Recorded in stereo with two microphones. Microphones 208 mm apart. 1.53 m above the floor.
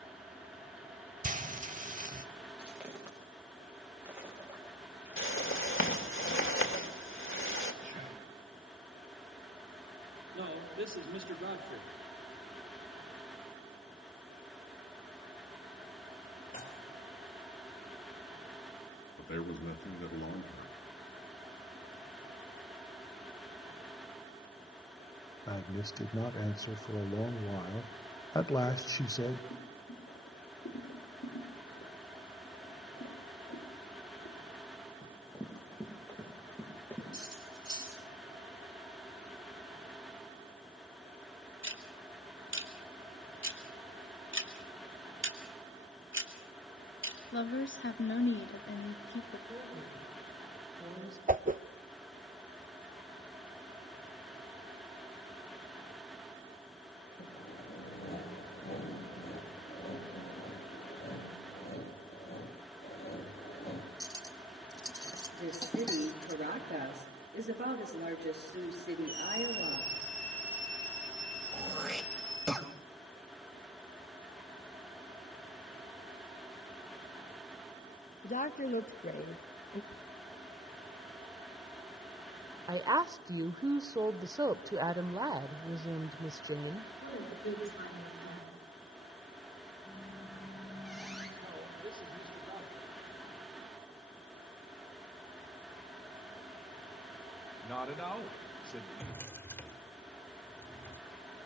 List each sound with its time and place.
1.2 s frying: 40° right (ahead or behind), 0.7 m
2.6 s footsteps: 5° right (ahead or behind), 7 m; by 6.2 s 10° right (ahead or behind), 9.5 m
5.2 s a whoosh: 85° left, 2.5 m
7.8 s whispering: 40° right (ahead or behind), 1.5 m
10.3 s a man speaking: 75° right (ahead or behind), 2.5 m
16.5 s dishes clattering: 40° left (ahead or behind), 5.5 m
19.2 s a man speaking: 65° left (ahead or behind), 1.8 m
25.5 s a man speaking: 20° left (ahead or behind), 0.9 m
29.5 s boiling: 80° left, 2.5 m
35.0 s running footsteps: 20° left (ahead or behind), 6.5 m; by 37.0 s 10° left (ahead or behind), 7.5 m
37.1 s cutlery clinking: 20° right (ahead or behind), 8 m
41.6 s ticking: 70° right (ahead or behind), 2.5 m
47.3 s a woman speaking: 65° left (ahead or behind), 0.7 m
49.5 s a woman speaking: 15° right (ahead or behind), 6.5 m
51.3 s a whoosh: 40° right (ahead or behind), 0.5 m
57.2 s sawing: 50° left (ahead or behind), 3.5 m
64.0 s cutlery clinking: 20° left (ahead or behind), 1.4 m
65.3 s a woman speaking: 50° right (ahead or behind), 3.5 m
69.1 s a scream: 25° left (ahead or behind), 7.5 m
71.5 s throat clearing: centre (ahead or behind), 1.4 m
78.2 s a woman speaking: 40° left (ahead or behind), 0.6 m
79.9 s whispering: 80° left, 0.7 m
82.7 s a woman speaking: 20° right (ahead or behind), 0.6 m
87.0 s a woman speaking: 75° left (ahead or behind), 5 m
89.9 s a squeak: centre (ahead or behind), 7 m
91.4 s a man speaking: 25° right (ahead or behind), 4.5 m
97.6 s a man speaking: 5° left (ahead or behind), 2.0 m
99.0 s a drawer: 10° left (ahead or behind), 1.2 m